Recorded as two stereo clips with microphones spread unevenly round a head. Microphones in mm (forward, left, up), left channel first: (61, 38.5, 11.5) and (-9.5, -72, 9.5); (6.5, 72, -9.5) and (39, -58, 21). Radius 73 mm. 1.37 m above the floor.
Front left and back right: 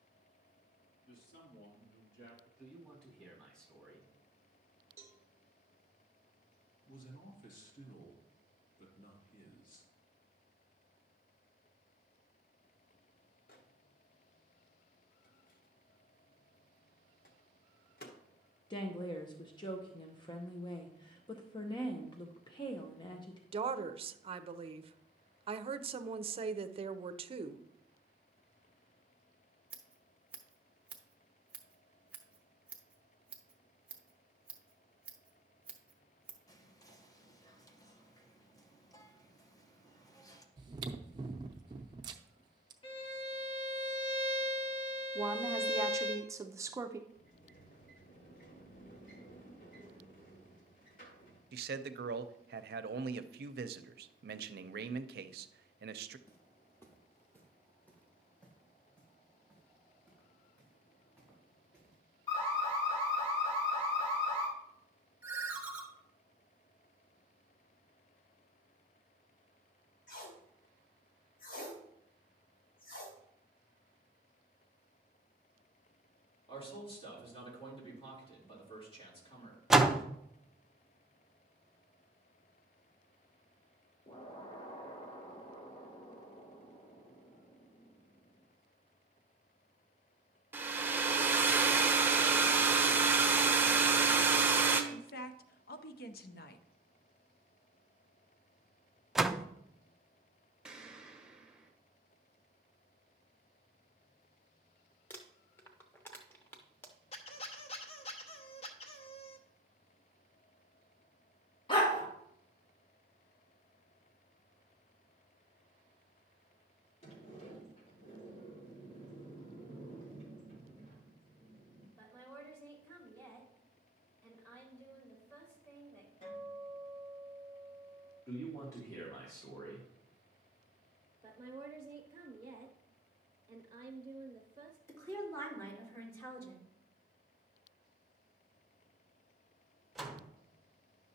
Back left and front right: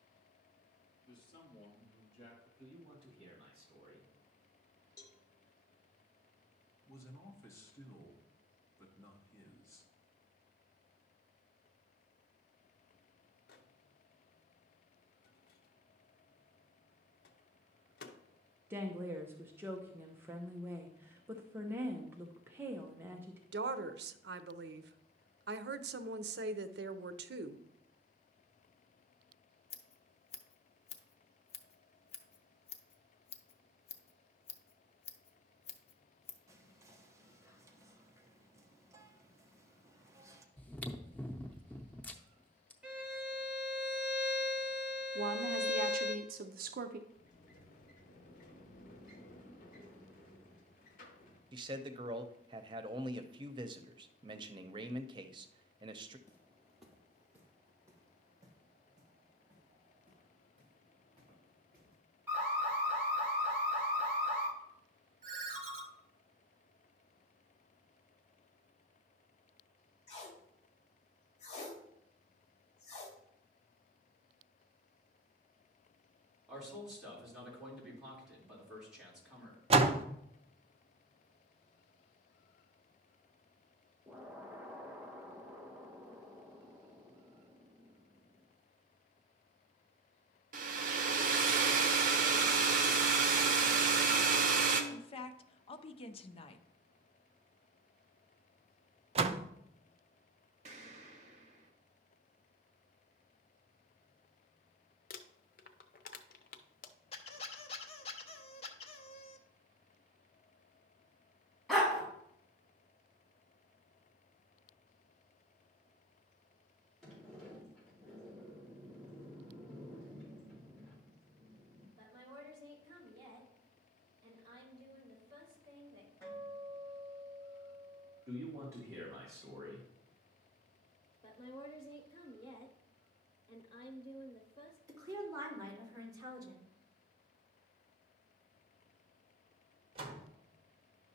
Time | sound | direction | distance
1.1 | a man speaking | 45° left | 2.5 m
2.6 | a man speaking | 25° right | 4.5 m
5.0 | a cowbell | 165° left | 0.8 m
6.8 | a man speaking | 35° left | 2 m
13.5 | a microwave | 90° left | 0.8 m
18.7 | a woman speaking | straight ahead | 0.8 m
23.5 | a woman speaking | 75° right | 0.6 m
29.7 | scissors | 155° left | 0.7 m
36.5 | whispering | 5° right | 1.0 m
40.6 | chewing | 175° left | 0.5 m
42.8 | a violin | 10° left | 1.4 m
45.1 | a woman speaking | 55° right | 0.5 m
47.1 | a sliding door | 80° left | 1.5 m
51.5 | a man speaking | 135° right | 0.6 m
56.3 | footsteps | 25° left | 1.4 m
62.3 | an alarm | 5° left | 3.5 m
65.2 | a ringtone | 45° right | 2 m
70.1 | tape being pulled | 60° left | 3 m
76.5 | a man speaking | 10° left | 3.5 m
79.7 | a door slam | 35° right | 0.7 m
84.1 | an explosion | 5° left | 1.1 m
90.5 | a hair dryer | 45° right | 0.9 m
94.9 | a woman speaking | 55° left | 0.7 m
99.2 | a door slam | 35° right | 0.5 m
100.7 | an explosion | 40° right | 1.3 m
105.1 | crumpling | 135° left | 0.6 m
107.1 | a squeak | 60° left | 0.9 m
111.7 | a dog barking | 10° left | 2.5 m
117.0 | a sliding door | 20° left | 4 m
122.0 | a woman speaking | 15° right | 4.5 m
126.2 | a guitar | 25° left | 4 m
128.3 | a man speaking | 10° right | 1.7 m
131.2 | a woman speaking | 170° left | 0.7 m
134.9 | a woman speaking | 10° right | 2.5 m
139.9 | a door slam | 35° right | 1.5 m